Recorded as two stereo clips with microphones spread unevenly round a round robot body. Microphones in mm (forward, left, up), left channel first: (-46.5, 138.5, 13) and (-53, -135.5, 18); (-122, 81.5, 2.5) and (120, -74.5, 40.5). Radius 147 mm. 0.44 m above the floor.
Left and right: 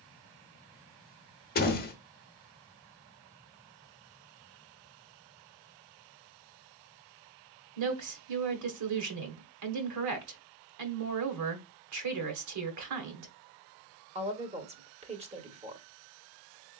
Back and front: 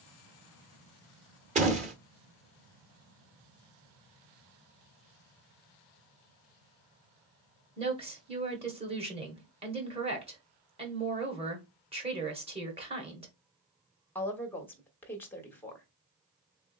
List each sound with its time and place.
1.6 s a door slam: 35° left, 0.8 m
7.8 s a woman speaking: 105° right, 1.6 m
14.2 s a woman speaking: 145° right, 1.1 m